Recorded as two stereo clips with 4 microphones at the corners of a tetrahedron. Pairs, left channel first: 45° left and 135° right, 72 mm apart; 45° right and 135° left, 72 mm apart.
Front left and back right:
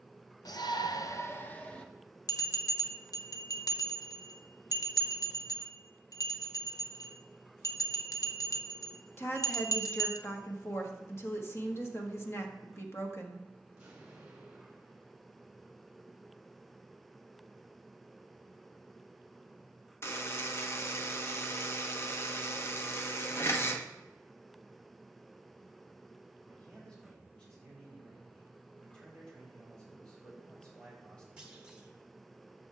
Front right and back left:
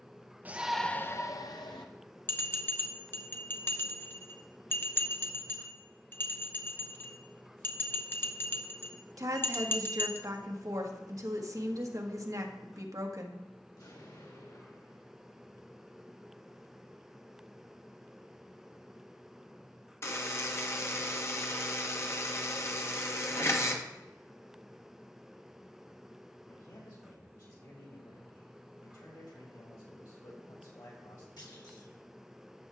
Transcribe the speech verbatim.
Tad's head was jerked back and forth until it seemed as though his neck would be broken.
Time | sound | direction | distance
0.5 | a shout | 70° left | 0.9 m
2.3 | a bell | 15° left | 0.8 m
9.2 | a woman speaking | 100° left | 1.5 m
13.7 | an explosion | 60° right | 3.5 m
20.0 | a buzzer | straight ahead | 1.1 m
26.4 | a man speaking | 30° right | 5.5 m
31.4 | a clunk | 60° right | 2.0 m